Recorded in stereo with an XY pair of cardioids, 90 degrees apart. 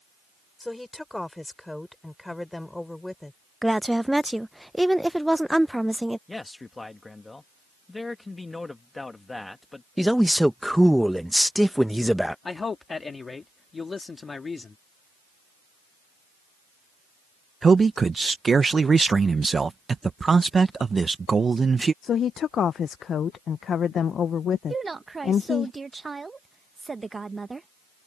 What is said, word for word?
So he took off his coat and covered them over with it. Glad to have met you, even if it wasn't unpromising. It yes, replied Granville. There can be no doubt of that, but... He's always so cool and stiff when he's about... I hope, at any rate, you'll listen to my reason. Toby could scarcely restrain himself at the prospect of this golden future. So he took off his coat and covered them over with it. Do not cry and so, he... dear child, said the godmother.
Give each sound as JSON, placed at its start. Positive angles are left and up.
{"t": 0.6, "sound": "a woman speaking", "azimuth_deg": 15}
{"t": 3.6, "sound": "a woman speaking", "azimuth_deg": -5}
{"t": 6.3, "sound": "a man speaking", "azimuth_deg": 25}
{"t": 10.0, "sound": "a man speaking", "azimuth_deg": -5}
{"t": 12.4, "sound": "a man speaking", "azimuth_deg": 40}
{"t": 17.6, "sound": "a man speaking", "azimuth_deg": -35}
{"t": 22.0, "sound": "a woman speaking", "azimuth_deg": 65}
{"t": 24.7, "sound": "a woman speaking", "azimuth_deg": -30}